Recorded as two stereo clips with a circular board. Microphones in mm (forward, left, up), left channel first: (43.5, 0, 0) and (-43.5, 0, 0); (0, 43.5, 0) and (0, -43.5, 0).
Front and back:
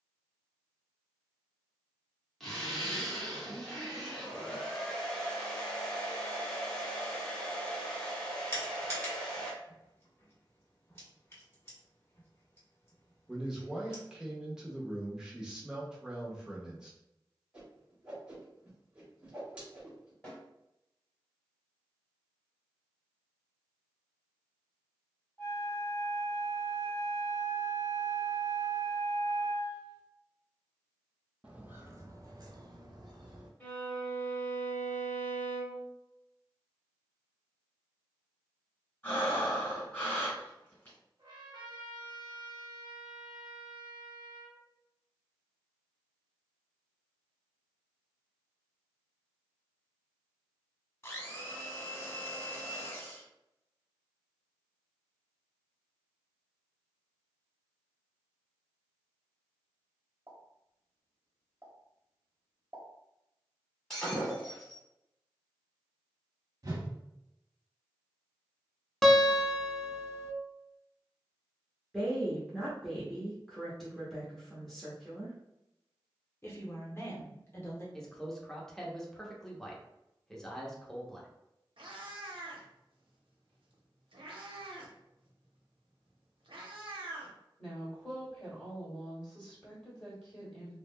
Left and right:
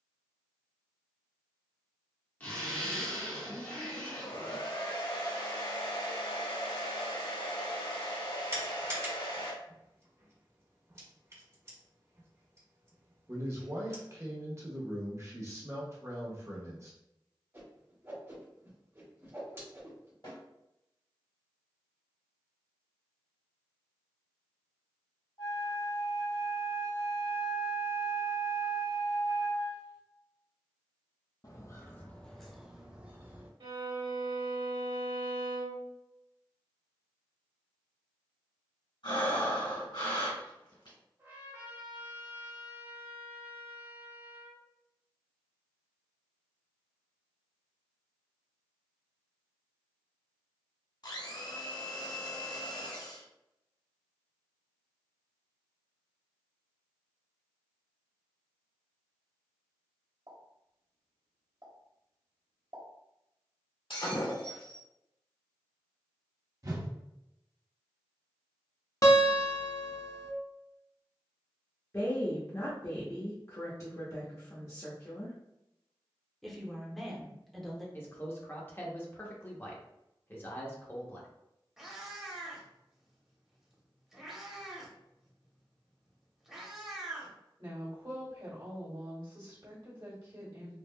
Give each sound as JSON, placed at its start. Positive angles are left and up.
{"t": 2.4, "sound": "a zipper", "azimuth_deg": 75, "distance_m": 1.3}
{"t": 4.0, "sound": "a hair dryer", "azimuth_deg": 80, "distance_m": 0.9}
{"t": 8.5, "sound": "crushing", "azimuth_deg": -50, "distance_m": 1.6}
{"t": 13.3, "sound": "a man speaking", "azimuth_deg": -105, "distance_m": 0.8}
{"t": 17.5, "sound": "a whoosh", "azimuth_deg": -115, "distance_m": 1.4}
{"t": 20.2, "sound": "a snare drum", "azimuth_deg": 75, "distance_m": 1.9}
{"t": 25.4, "sound": "a flute", "azimuth_deg": 65, "distance_m": 1.5}
{"t": 31.4, "sound": "footsteps", "azimuth_deg": 105, "distance_m": 0.6}
{"t": 33.6, "sound": "a violin", "azimuth_deg": -70, "distance_m": 1.1}
{"t": 39.0, "sound": "breathing", "azimuth_deg": 65, "distance_m": 1.9}
{"t": 41.2, "sound": "a trumpet", "azimuth_deg": -150, "distance_m": 1.1}
{"t": 51.0, "sound": "a blender", "azimuth_deg": 55, "distance_m": 0.7}
{"t": 60.3, "sound": "a pop", "azimuth_deg": -120, "distance_m": 1.0}
{"t": 63.9, "sound": "breaking glass", "azimuth_deg": 85, "distance_m": 1.6}
{"t": 66.6, "sound": "a whoosh", "azimuth_deg": -135, "distance_m": 0.7}
{"t": 69.0, "sound": "a guitar", "azimuth_deg": 85, "distance_m": 0.6}
{"t": 71.9, "sound": "a woman speaking", "azimuth_deg": 80, "distance_m": 0.8}
{"t": 76.4, "sound": "a woman speaking", "azimuth_deg": 0, "distance_m": 0.9}
{"t": 77.9, "sound": "a man speaking", "azimuth_deg": 75, "distance_m": 0.7}
{"t": 81.8, "sound": "a cat meowing", "azimuth_deg": -175, "distance_m": 0.7}
{"t": 87.6, "sound": "a woman speaking", "azimuth_deg": -70, "distance_m": 1.3}